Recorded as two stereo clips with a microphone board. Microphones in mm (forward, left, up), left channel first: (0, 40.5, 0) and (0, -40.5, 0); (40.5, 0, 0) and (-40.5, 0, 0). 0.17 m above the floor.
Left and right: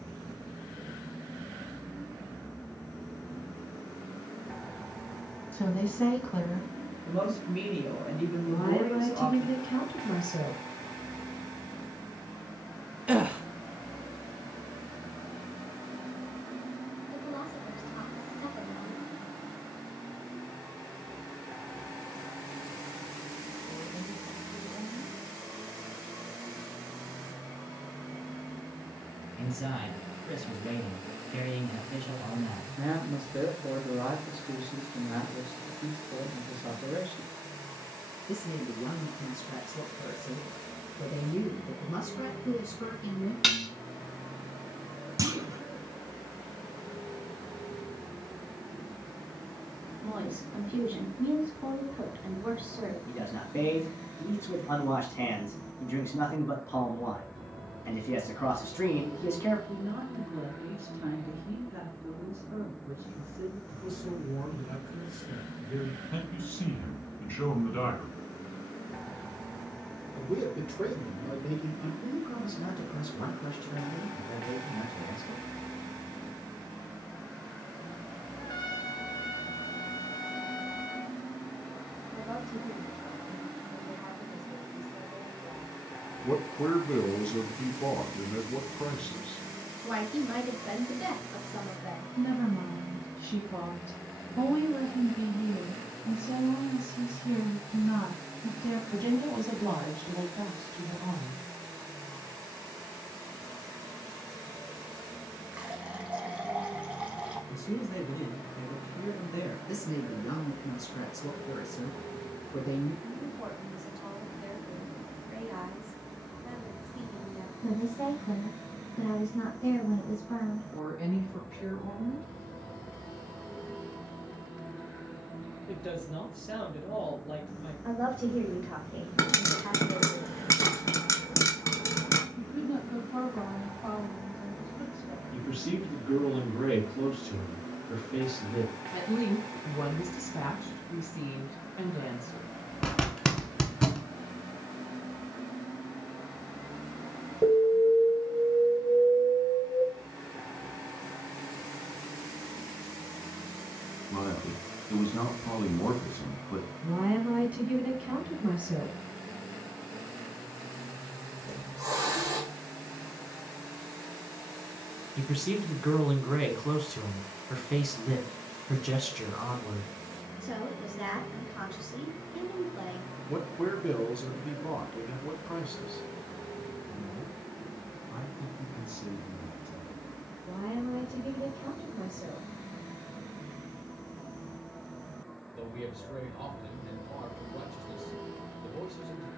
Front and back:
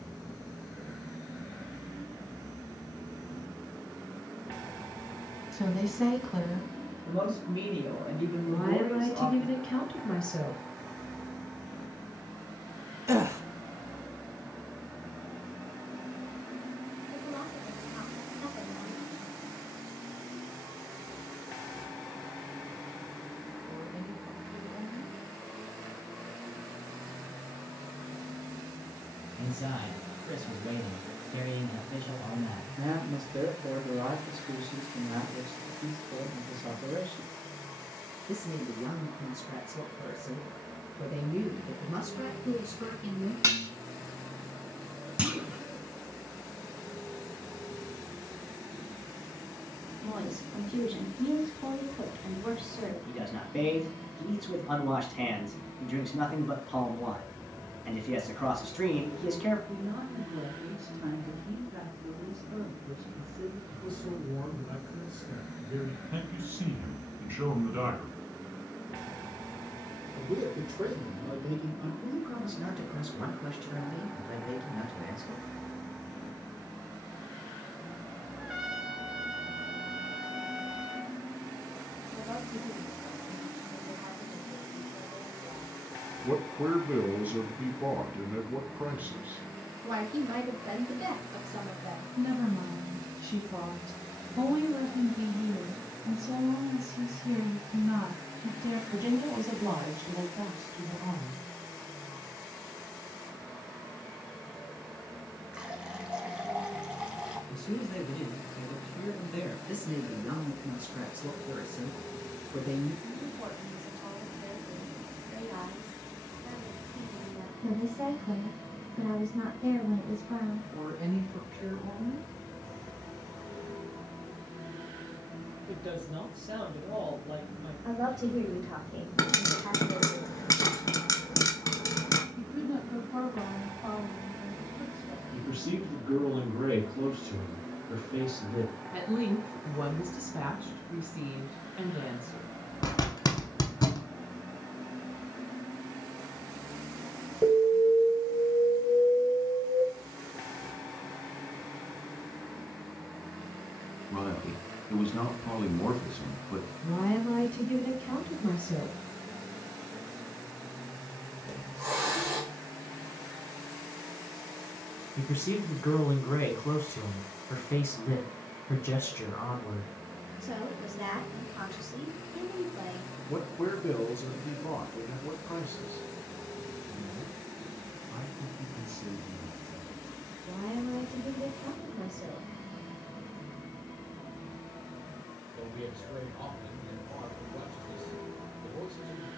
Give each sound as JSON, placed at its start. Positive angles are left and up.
{"t": 5.5, "sound": "a woman speaking", "azimuth_deg": 105, "distance_m": 1.0}
{"t": 7.1, "sound": "a woman speaking", "azimuth_deg": 175, "distance_m": 3.0}
{"t": 8.5, "sound": "a woman speaking", "azimuth_deg": 80, "distance_m": 1.9}
{"t": 13.1, "sound": "a gasp", "azimuth_deg": -155, "distance_m": 0.6}
{"t": 17.1, "sound": "a woman speaking", "azimuth_deg": 85, "distance_m": 1.7}
{"t": 23.7, "sound": "a woman speaking", "azimuth_deg": 100, "distance_m": 2.0}
{"t": 29.4, "sound": "a man speaking", "azimuth_deg": -170, "distance_m": 3.0}
{"t": 32.8, "sound": "a man speaking", "azimuth_deg": -160, "distance_m": 2.5}
{"t": 38.3, "sound": "a woman speaking", "azimuth_deg": 130, "distance_m": 1.9}
{"t": 43.4, "sound": "dishes clattering", "azimuth_deg": -175, "distance_m": 1.0}
{"t": 45.2, "sound": "a clunk", "azimuth_deg": -110, "distance_m": 0.6}
{"t": 50.0, "sound": "a woman speaking", "azimuth_deg": -115, "distance_m": 1.5}
{"t": 53.1, "sound": "a man speaking", "azimuth_deg": 95, "distance_m": 1.7}
{"t": 59.7, "sound": "a woman speaking", "azimuth_deg": -140, "distance_m": 1.8}
{"t": 63.7, "sound": "a man speaking", "azimuth_deg": -175, "distance_m": 3.5}
{"t": 66.1, "sound": "a man speaking", "azimuth_deg": 140, "distance_m": 1.6}
{"t": 70.2, "sound": "a man speaking", "azimuth_deg": 170, "distance_m": 2.5}
{"t": 72.0, "sound": "a man speaking", "azimuth_deg": 100, "distance_m": 2.0}
{"t": 78.4, "sound": "a trumpet", "azimuth_deg": 100, "distance_m": 0.8}
{"t": 82.1, "sound": "a woman speaking", "azimuth_deg": 175, "distance_m": 1.6}
{"t": 86.2, "sound": "a man speaking", "azimuth_deg": 150, "distance_m": 1.3}
{"t": 89.8, "sound": "a woman speaking", "azimuth_deg": -175, "distance_m": 3.0}
{"t": 92.2, "sound": "a woman speaking", "azimuth_deg": 145, "distance_m": 2.0}
{"t": 98.9, "sound": "a woman speaking", "azimuth_deg": -125, "distance_m": 2.5}
{"t": 105.5, "sound": "a running tap", "azimuth_deg": -125, "distance_m": 0.7}
{"t": 107.5, "sound": "a man speaking", "azimuth_deg": 80, "distance_m": 1.4}
{"t": 109.7, "sound": "a woman speaking", "azimuth_deg": 115, "distance_m": 2.0}
{"t": 113.0, "sound": "a woman speaking", "azimuth_deg": -150, "distance_m": 1.3}
{"t": 117.6, "sound": "a woman speaking", "azimuth_deg": 135, "distance_m": 1.9}
{"t": 120.7, "sound": "a woman speaking", "azimuth_deg": 175, "distance_m": 2.0}
{"t": 125.7, "sound": "a woman speaking", "azimuth_deg": 170, "distance_m": 3.0}
{"t": 127.8, "sound": "a woman speaking", "azimuth_deg": -155, "distance_m": 3.0}
{"t": 129.2, "sound": "a pop", "azimuth_deg": 40, "distance_m": 0.5}
{"t": 132.3, "sound": "a woman speaking", "azimuth_deg": -140, "distance_m": 1.8}
{"t": 135.3, "sound": "a man speaking", "azimuth_deg": 180, "distance_m": 3.0}
{"t": 138.9, "sound": "a woman speaking", "azimuth_deg": 125, "distance_m": 1.8}
{"t": 142.8, "sound": "a zipper", "azimuth_deg": 10, "distance_m": 0.8}
{"t": 147.4, "sound": "an alarm", "azimuth_deg": 70, "distance_m": 0.9}
{"t": 154.1, "sound": "a man speaking", "azimuth_deg": 60, "distance_m": 1.1}
{"t": 156.8, "sound": "a woman speaking", "azimuth_deg": -50, "distance_m": 1.4}
{"t": 161.4, "sound": "a hiss", "azimuth_deg": -125, "distance_m": 1.9}
{"t": 165.2, "sound": "a man speaking", "azimuth_deg": 0, "distance_m": 1.1}
{"t": 170.4, "sound": "a woman speaking", "azimuth_deg": -165, "distance_m": 2.5}
{"t": 173.3, "sound": "a man speaking", "azimuth_deg": 25, "distance_m": 1.1}
{"t": 176.9, "sound": "a man speaking", "azimuth_deg": -150, "distance_m": 1.9}
{"t": 180.4, "sound": "a woman speaking", "azimuth_deg": -140, "distance_m": 2.0}
{"t": 185.5, "sound": "a man speaking", "azimuth_deg": -175, "distance_m": 3.0}